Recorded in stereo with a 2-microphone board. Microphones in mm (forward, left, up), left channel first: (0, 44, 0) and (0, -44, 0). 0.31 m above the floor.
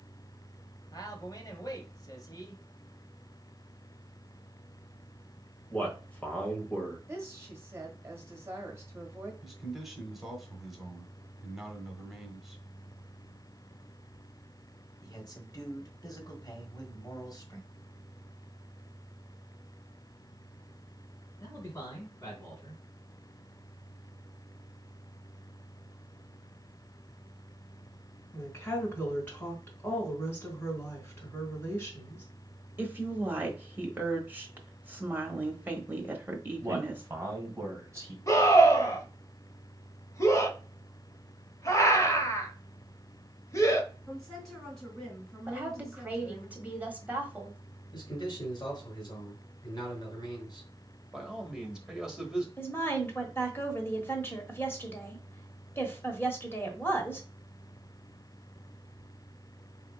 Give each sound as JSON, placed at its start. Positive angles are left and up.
{"t": 0.9, "sound": "a man speaking", "side_deg": 45, "distance_m": 1.3}
{"t": 5.7, "sound": "a man speaking", "side_deg": 15, "distance_m": 1.3}
{"t": 7.1, "sound": "a woman speaking", "side_deg": -25, "distance_m": 1.4}
{"t": 9.4, "sound": "a man speaking", "side_deg": 0, "distance_m": 1.3}
{"t": 15.0, "sound": "a man speaking", "side_deg": 45, "distance_m": 1.4}
{"t": 21.4, "sound": "a man speaking", "side_deg": 25, "distance_m": 2.5}
{"t": 28.3, "sound": "a woman speaking", "side_deg": 20, "distance_m": 2.5}
{"t": 32.8, "sound": "a woman speaking", "side_deg": -20, "distance_m": 1.1}
{"t": 36.6, "sound": "a man speaking", "side_deg": -30, "distance_m": 1.7}
{"t": 38.3, "sound": "a scream", "side_deg": 35, "distance_m": 1.0}
{"t": 44.1, "sound": "a woman speaking", "side_deg": 5, "distance_m": 2.5}
{"t": 45.5, "sound": "a woman speaking", "side_deg": -15, "distance_m": 1.3}
{"t": 47.9, "sound": "a man speaking", "side_deg": 45, "distance_m": 2.0}
{"t": 51.1, "sound": "a man speaking", "side_deg": -5, "distance_m": 1.2}
{"t": 52.6, "sound": "a woman speaking", "side_deg": 25, "distance_m": 1.3}